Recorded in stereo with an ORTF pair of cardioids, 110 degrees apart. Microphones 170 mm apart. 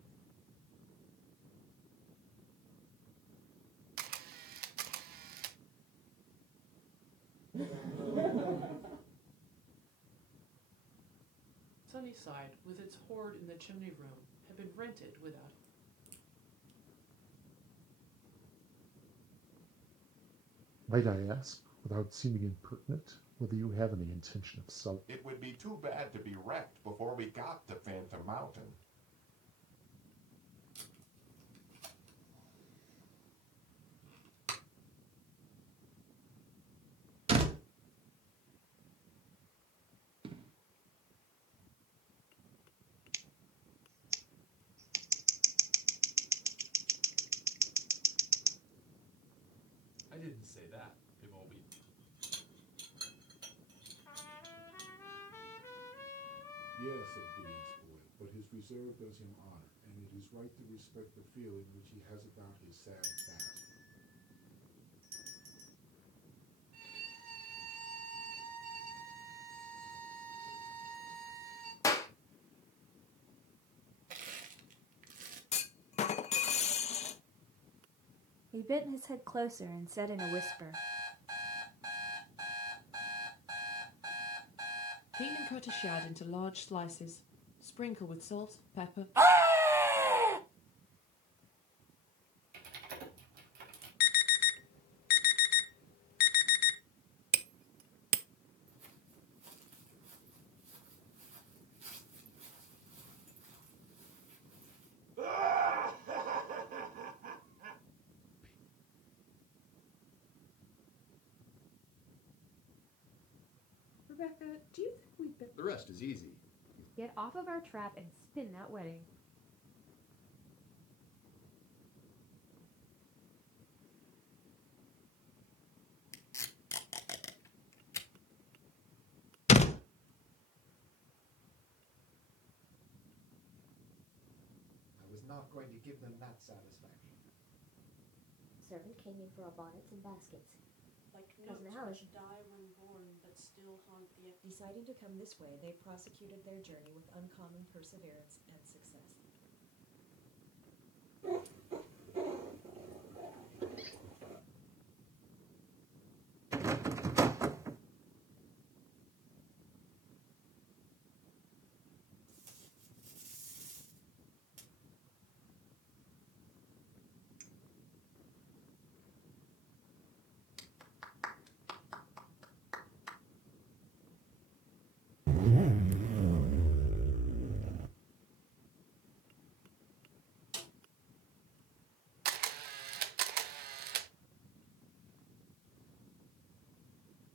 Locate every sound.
4.0 s a camera shutter: 70° right, 0.7 m
7.5 s laughter: 30° right, 2.5 m
11.9 s a woman speaking: 65° right, 3.5 m
15.6 s a crack: 45° right, 2.5 m
20.9 s a man speaking: 20° right, 0.7 m
25.1 s a man speaking: 40° right, 5 m
30.8 s tape being pulled: 45° right, 4 m
37.3 s a door slam: 35° right, 2.5 m
40.2 s an explosion: 30° right, 1.5 m
43.1 s scissors: 15° right, 0.7 m
50.1 s a man speaking: 5° right, 4.5 m
51.7 s a rattle: 25° right, 4 m
54.0 s a trumpet: 15° left, 3.5 m
56.8 s a man speaking: 50° right, 5 m
63.0 s a doorbell: 65° right, 4 m
66.7 s a violin: 55° right, 4 m
71.8 s a clap: 20° left, 1.8 m
74.1 s crushing: 55° right, 2.0 m
75.5 s a clunk: 40° left, 0.9 m
78.5 s a woman speaking: 20° right, 1.8 m
80.2 s an alarm clock: 20° right, 3.5 m
85.2 s a woman speaking: 40° left, 1.2 m
89.2 s a scream: 15° right, 1.4 m
92.5 s typing on a keyboard: 60° right, 4.5 m
94.0 s an alarm: 70° left, 1.0 m
97.3 s hammering: 65° right, 0.7 m
98.7 s footsteps: 40° right, 5.5 m
105.2 s laughter: 55° right, 3 m
108.4 s whispering: 5° left, 0.7 m
114.1 s a woman speaking: 65° left, 1.4 m
115.6 s a man speaking: 60° left, 2.5 m
117.0 s a woman speaking: 5° right, 1.2 m
126.1 s tape being pulled: 15° left, 1.2 m
129.5 s a door slam: 45° left, 0.9 m
135.0 s a man speaking: 65° right, 5.5 m
138.6 s a woman speaking: 5° right, 3.5 m
141.1 s a woman speaking: 50° right, 5.5 m
144.4 s a woman speaking: 35° right, 3.5 m
151.2 s a cat meowing: 35° right, 6.5 m
153.8 s a squeak: 10° right, 2.5 m
156.5 s a rattle: 15° right, 0.6 m
162.3 s tape being pulled: 45° right, 5 m
167.4 s a clink: 50° right, 1.4 m
170.6 s a clap: straight ahead, 2.5 m
175.3 s a zipper: 50° right, 0.6 m
180.5 s a snare drum: 25° right, 6 m
182.2 s a camera shutter: 65° right, 0.8 m